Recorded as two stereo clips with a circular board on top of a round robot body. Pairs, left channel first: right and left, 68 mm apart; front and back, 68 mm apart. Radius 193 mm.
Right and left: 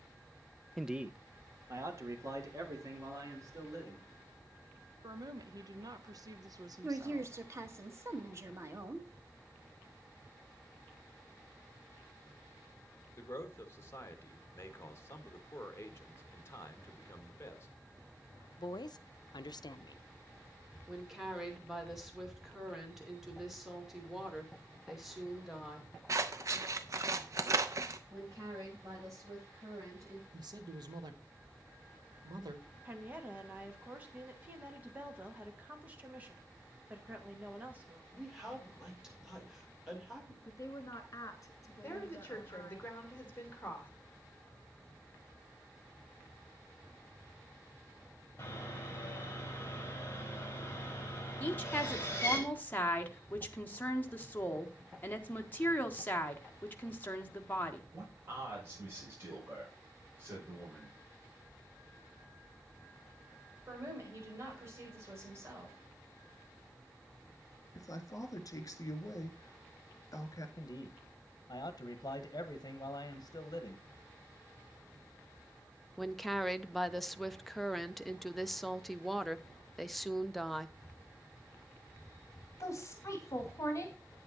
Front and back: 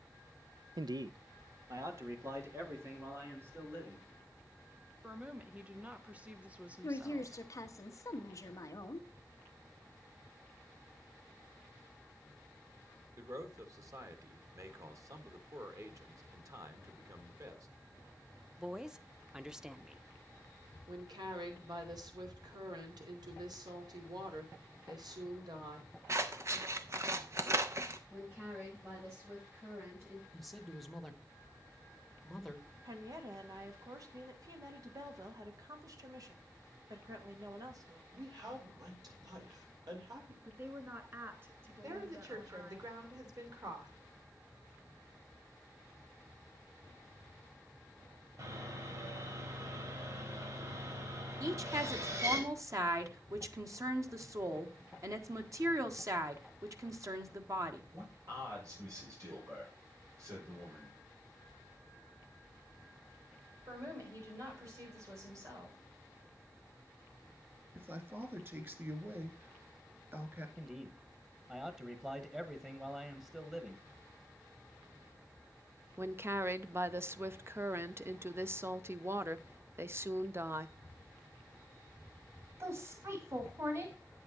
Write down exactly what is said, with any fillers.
Indeed. I ought to reply to everything while I am still living. For a moment, he did not perceive this was Your himself. years surpass in some measure my own. The growth of society may cause some of the poorer agents in time to become the best. Boys, understand me. When carried by the swift current into this salty water, they soon die. When carried by the swift current in... He said to his mother, Mother... Henrietta and I, of course, knew that Fiametta de Belleville had accomplished her mission, but apparently no one else did. We have liked life, and happy. But they were not apt to believe. There is a churchyard. The ground has been crossed. Each has its formal side, which concerns the soul, and its material side, which concerns the body. What odds, Missus Dilber? Said the woman. For a moment, he did not perceive this was himself. If thy father takes thee away, thou canst... Indeed. I ought to reply to everything while I am still living. When carried by the swift current into this salty water, they soon die. Those spiteful hornet!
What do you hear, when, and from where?
0.8 s a man speaking: 175° right, 0.5 m; by 4.0 s 125° left, 4 m
5.0 s a woman speaking: 110° left, 1.2 m
6.8 s a woman speaking: 40° left, 1.3 m
13.2 s a man speaking: 145° right, 1.7 m
18.6 s a woman speaking: 100° right, 0.6 m
20.9 s a woman speaking: 175° left, 3 m
26.1 s scissors: 135° left, 0.6 m
28.1 s a woman speaking: 130° left, 6.5 m
30.3 s a man speaking: 90° left, 1.3 m
32.9 s a woman speaking: 155° left, 2.5 m
38.1 s a man speaking: 170° left, 4.5 m
40.4 s a woman speaking: 125° right, 2.5 m
41.8 s a woman speaking: 150° right, 3 m
48.4 s sawing: 150° right, 4 m
51.4 s a woman speaking: 150° right, 1.5 m
57.9 s a man speaking: 145° left, 5.5 m
63.7 s a woman speaking: 140° left, 5 m
67.8 s a man speaking: 125° right, 2 m
70.6 s a man speaking: 110° right, 1.1 m
76.0 s a woman speaking: 175° right, 0.9 m
82.6 s a woman speaking: 130° right, 2.0 m